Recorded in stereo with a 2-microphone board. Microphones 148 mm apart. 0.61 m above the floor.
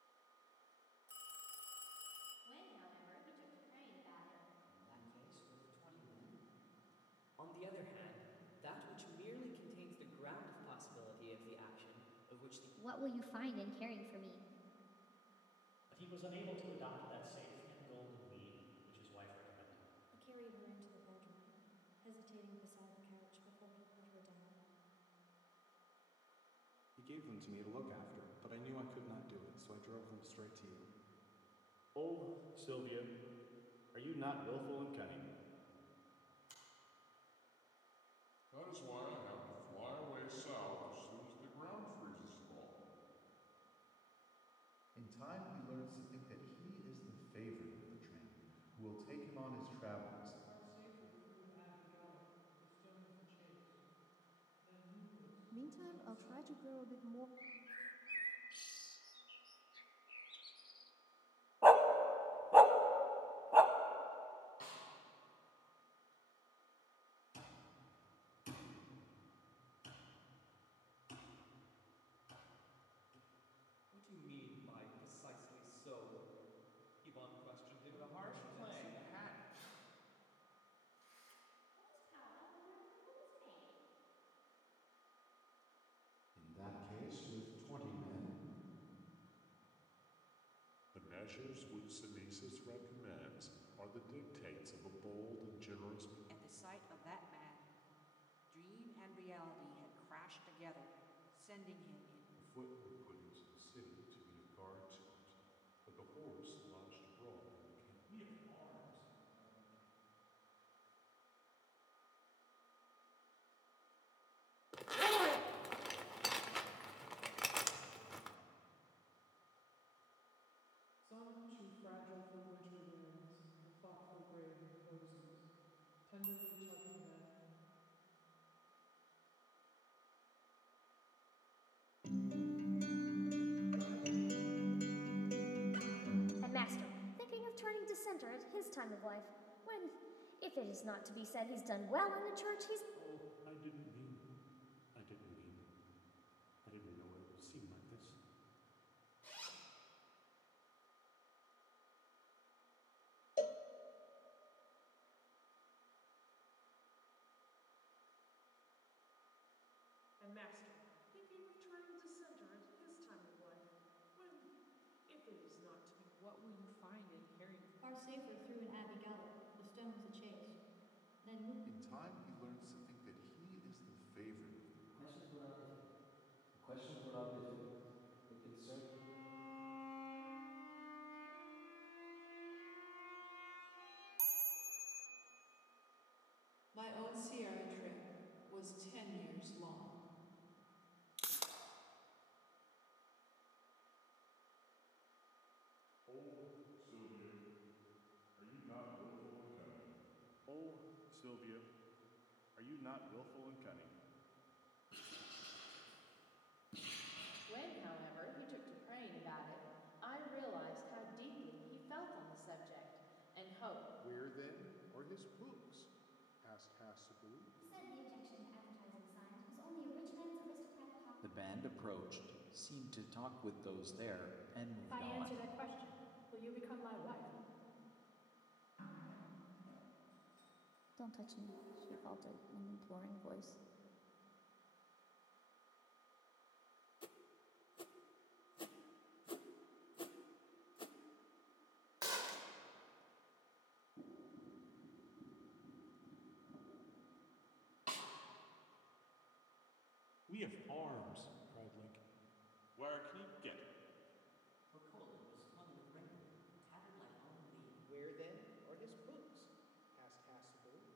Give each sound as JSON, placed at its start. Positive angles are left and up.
{"t": 1.1, "sound": "a phone ringing", "side_deg": -15, "distance_m": 1.2}
{"t": 2.5, "sound": "a woman speaking", "side_deg": 45, "distance_m": 5.5}
{"t": 4.7, "sound": "a man speaking", "side_deg": 35, "distance_m": 4.0}
{"t": 7.4, "sound": "a man speaking", "side_deg": 55, "distance_m": 1.9}
{"t": 12.8, "sound": "a woman speaking", "side_deg": 0, "distance_m": 0.7}
{"t": 15.9, "sound": "a man speaking", "side_deg": 40, "distance_m": 3.5}
{"t": 20.1, "sound": "a woman speaking", "side_deg": -55, "distance_m": 1.6}
{"t": 27.0, "sound": "a man speaking", "side_deg": -45, "distance_m": 1.3}
{"t": 31.9, "sound": "a man speaking", "side_deg": -30, "distance_m": 1.5}
{"t": 36.5, "sound": "a finger snap", "side_deg": 65, "distance_m": 3.0}
{"t": 38.5, "sound": "a man speaking", "side_deg": 60, "distance_m": 2.5}
{"t": 45.0, "sound": "a man speaking", "side_deg": 5, "distance_m": 2.5}
{"t": 50.5, "sound": "a woman speaking", "side_deg": 65, "distance_m": 3.5}
{"t": 55.5, "sound": "a woman speaking", "side_deg": -20, "distance_m": 0.6}
{"t": 57.4, "sound": "a bird", "side_deg": 30, "distance_m": 0.5}
{"t": 61.6, "sound": "a dog barking", "side_deg": -15, "distance_m": 0.9}
{"t": 64.6, "sound": "a snare drum", "side_deg": 70, "distance_m": 4.5}
{"t": 67.3, "sound": "an alarm clock", "side_deg": 70, "distance_m": 3.0}
{"t": 73.9, "sound": "a man speaking", "side_deg": 55, "distance_m": 3.0}
{"t": 77.9, "sound": "a woman speaking", "side_deg": 35, "distance_m": 3.0}
{"t": 79.5, "sound": "keys jangling", "side_deg": 55, "distance_m": 4.0}
{"t": 81.8, "sound": "a woman speaking", "side_deg": 55, "distance_m": 4.5}
{"t": 86.3, "sound": "a man speaking", "side_deg": 25, "distance_m": 2.5}
{"t": 90.9, "sound": "a man speaking", "side_deg": 0, "distance_m": 1.6}
{"t": 96.3, "sound": "a woman speaking", "side_deg": 0, "distance_m": 1.3}
{"t": 102.4, "sound": "a man speaking", "side_deg": 15, "distance_m": 2.5}
{"t": 108.1, "sound": "a man speaking", "side_deg": 60, "distance_m": 4.5}
{"t": 114.7, "sound": "a zipper", "side_deg": 0, "distance_m": 0.6}
{"t": 121.0, "sound": "a woman speaking", "side_deg": 60, "distance_m": 1.9}
{"t": 126.2, "sound": "a chime", "side_deg": 30, "distance_m": 0.6}
{"t": 132.0, "sound": "a guitar", "side_deg": -65, "distance_m": 2.0}
{"t": 136.4, "sound": "a woman speaking", "side_deg": 25, "distance_m": 0.7}
{"t": 142.9, "sound": "a man speaking", "side_deg": 45, "distance_m": 1.6}
{"t": 149.2, "sound": "a zipper", "side_deg": 10, "distance_m": 1.5}
{"t": 153.4, "sound": "a cowbell", "side_deg": 65, "distance_m": 0.6}
{"t": 160.2, "sound": "a woman speaking", "side_deg": 5, "distance_m": 3.0}
{"t": 166.1, "sound": "a woman speaking", "side_deg": 20, "distance_m": 1.0}
{"t": 167.8, "sound": "a woman speaking", "side_deg": -60, "distance_m": 2.5}
{"t": 171.7, "sound": "a man speaking", "side_deg": 0, "distance_m": 1.8}
{"t": 174.9, "sound": "a man speaking", "side_deg": 20, "distance_m": 5.0}
{"t": 176.5, "sound": "a man speaking", "side_deg": 30, "distance_m": 3.0}
{"t": 178.9, "sound": "a violin", "side_deg": 50, "distance_m": 5.0}
{"t": 184.2, "sound": "a chime", "side_deg": 25, "distance_m": 1.8}
{"t": 186.7, "sound": "a woman speaking", "side_deg": 60, "distance_m": 2.5}
{"t": 191.2, "sound": "a pop", "side_deg": -45, "distance_m": 0.9}
{"t": 196.1, "sound": "a man speaking", "side_deg": 45, "distance_m": 3.0}
{"t": 200.5, "sound": "a man speaking", "side_deg": -25, "distance_m": 0.9}
{"t": 204.9, "sound": "writing", "side_deg": 40, "distance_m": 6.0}
{"t": 207.5, "sound": "a woman speaking", "side_deg": 30, "distance_m": 2.0}
{"t": 214.0, "sound": "a man speaking", "side_deg": 30, "distance_m": 1.1}
{"t": 217.6, "sound": "a woman speaking", "side_deg": 30, "distance_m": 4.0}
{"t": 221.2, "sound": "a man speaking", "side_deg": -30, "distance_m": 0.8}
{"t": 224.8, "sound": "a woman speaking", "side_deg": 15, "distance_m": 2.0}
{"t": 228.8, "sound": "a running tap", "side_deg": 70, "distance_m": 3.0}
{"t": 231.0, "sound": "a woman speaking", "side_deg": 25, "distance_m": 0.8}
{"t": 237.0, "sound": "a whoosh", "side_deg": 35, "distance_m": 0.5}
{"t": 242.0, "sound": "a gunshot", "side_deg": -25, "distance_m": 1.1}
{"t": 244.0, "sound": "tapping", "side_deg": 60, "distance_m": 3.5}
{"t": 247.9, "sound": "a snare drum", "side_deg": -65, "distance_m": 1.5}
{"t": 250.3, "sound": "a man speaking", "side_deg": 60, "distance_m": 1.1}
{"t": 252.8, "sound": "a man speaking", "side_deg": 45, "distance_m": 1.0}
{"t": 254.7, "sound": "a man speaking", "side_deg": 45, "distance_m": 4.0}
{"t": 257.9, "sound": "a man speaking", "side_deg": -45, "distance_m": 1.8}